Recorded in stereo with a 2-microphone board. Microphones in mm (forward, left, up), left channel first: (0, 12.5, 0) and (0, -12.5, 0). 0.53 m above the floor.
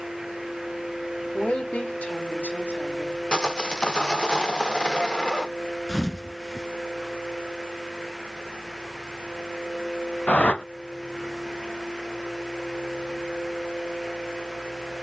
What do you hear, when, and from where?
1.3 s a woman speaking: 75° left (ahead or behind), 3.5 m
3.3 s sawing: 30° left (ahead or behind), 0.6 m
5.9 s a thud: 15° left (ahead or behind), 1.0 m
10.3 s a whoosh: 70° left (ahead or behind), 0.6 m